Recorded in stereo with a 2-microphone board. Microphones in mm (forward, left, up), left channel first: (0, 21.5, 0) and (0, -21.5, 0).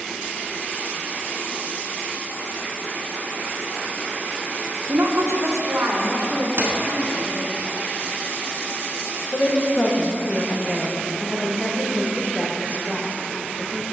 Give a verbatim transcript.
Do not concentrate the eye, not to avoid attention. The little spoken to your unveil, and having nothing to feedback from the ground.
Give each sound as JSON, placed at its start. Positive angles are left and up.
{"t": 4.9, "sound": "a woman speaking", "side_deg": -75, "distance_m": 0.5}
{"t": 6.6, "sound": "a dropped coin", "side_deg": -50, "distance_m": 1.1}
{"t": 9.3, "sound": "a woman speaking", "side_deg": 30, "distance_m": 1.1}